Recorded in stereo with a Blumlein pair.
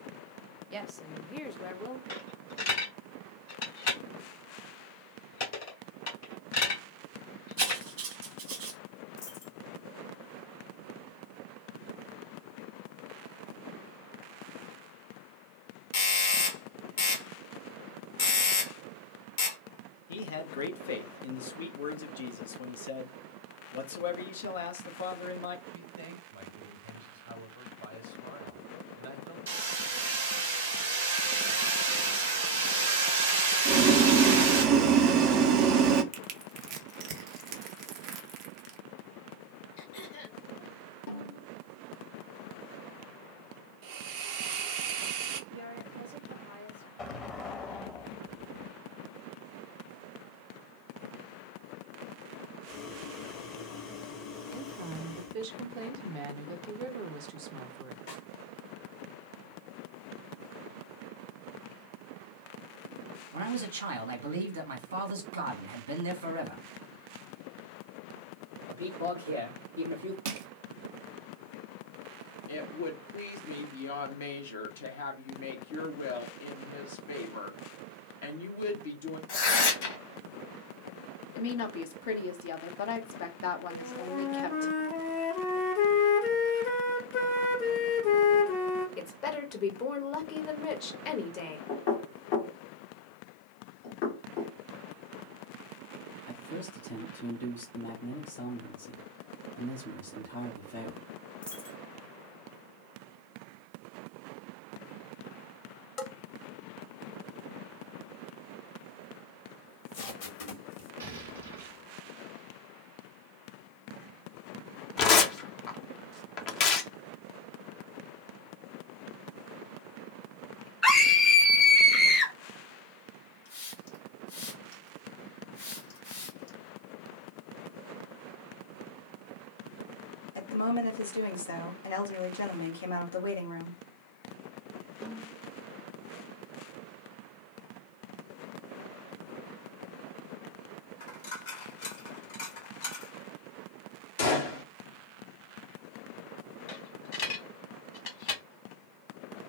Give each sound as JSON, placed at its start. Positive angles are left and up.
{"t": 0.7, "sound": "a woman speaking", "azimuth_deg": -25, "distance_m": 0.9}
{"t": 2.1, "sound": "a dropped coin", "azimuth_deg": 50, "distance_m": 2.0}
{"t": 7.6, "sound": "writing", "azimuth_deg": -50, "distance_m": 1.2}
{"t": 9.2, "sound": "a dropped coin", "azimuth_deg": 50, "distance_m": 1.6}
{"t": 15.9, "sound": "a doorbell", "azimuth_deg": 55, "distance_m": 1.4}
{"t": 20.1, "sound": "a man speaking", "azimuth_deg": 65, "distance_m": 0.8}
{"t": 25.7, "sound": "a man speaking", "azimuth_deg": -65, "distance_m": 1.3}
{"t": 29.5, "sound": "hammering", "azimuth_deg": -70, "distance_m": 1.2}
{"t": 33.6, "sound": "boiling", "azimuth_deg": -40, "distance_m": 0.6}
{"t": 36.1, "sound": "crushing", "azimuth_deg": -40, "distance_m": 0.6}
{"t": 39.8, "sound": "throat clearing", "azimuth_deg": 50, "distance_m": 1.3}
{"t": 41.1, "sound": "a snare drum", "azimuth_deg": 55, "distance_m": 1.0}
{"t": 43.8, "sound": "a hiss", "azimuth_deg": -50, "distance_m": 0.7}
{"t": 45.5, "sound": "a woman speaking", "azimuth_deg": 65, "distance_m": 1.3}
{"t": 47.0, "sound": "an explosion", "azimuth_deg": 25, "distance_m": 1.0}
{"t": 52.6, "sound": "boiling", "azimuth_deg": 35, "distance_m": 1.1}
{"t": 54.5, "sound": "a woman speaking", "azimuth_deg": -45, "distance_m": 0.8}
{"t": 58.1, "sound": "a snare drum", "azimuth_deg": 55, "distance_m": 1.7}
{"t": 63.3, "sound": "a man speaking", "azimuth_deg": -65, "distance_m": 1.5}
{"t": 68.7, "sound": "a man speaking", "azimuth_deg": 70, "distance_m": 1.5}
{"t": 70.2, "sound": "crushing", "azimuth_deg": -50, "distance_m": 0.6}
{"t": 72.5, "sound": "a woman speaking", "azimuth_deg": 60, "distance_m": 1.2}
{"t": 79.3, "sound": "tearing paper", "azimuth_deg": 50, "distance_m": 1.7}
{"t": 81.3, "sound": "a woman speaking", "azimuth_deg": 55, "distance_m": 0.9}
{"t": 83.7, "sound": "a flute", "azimuth_deg": 45, "distance_m": 1.0}
{"t": 89.0, "sound": "a woman speaking", "azimuth_deg": 35, "distance_m": 1.0}
{"t": 91.7, "sound": "knocking", "azimuth_deg": 50, "distance_m": 1.1}
{"t": 96.3, "sound": "a man speaking", "azimuth_deg": 65, "distance_m": 2.0}
{"t": 101.4, "sound": "a dropped coin", "azimuth_deg": 70, "distance_m": 2.0}
{"t": 106.0, "sound": "a bell", "azimuth_deg": 25, "distance_m": 0.5}
{"t": 109.7, "sound": "tape being pulled", "azimuth_deg": 55, "distance_m": 1.7}
{"t": 111.0, "sound": "an explosion", "azimuth_deg": -70, "distance_m": 1.0}
{"t": 115.0, "sound": "tearing paper", "azimuth_deg": 35, "distance_m": 0.8}
{"t": 120.8, "sound": "a scream", "azimuth_deg": 10, "distance_m": 0.8}
{"t": 123.5, "sound": "a hiss", "azimuth_deg": 65, "distance_m": 1.5}
{"t": 130.3, "sound": "a woman speaking", "azimuth_deg": 70, "distance_m": 0.9}
{"t": 135.0, "sound": "a snare drum", "azimuth_deg": -20, "distance_m": 0.7}
{"t": 141.0, "sound": "a dropped coin", "azimuth_deg": 55, "distance_m": 1.4}
{"t": 144.2, "sound": "a gunshot", "azimuth_deg": 60, "distance_m": 1.2}
{"t": 146.7, "sound": "a dropped coin", "azimuth_deg": 50, "distance_m": 1.7}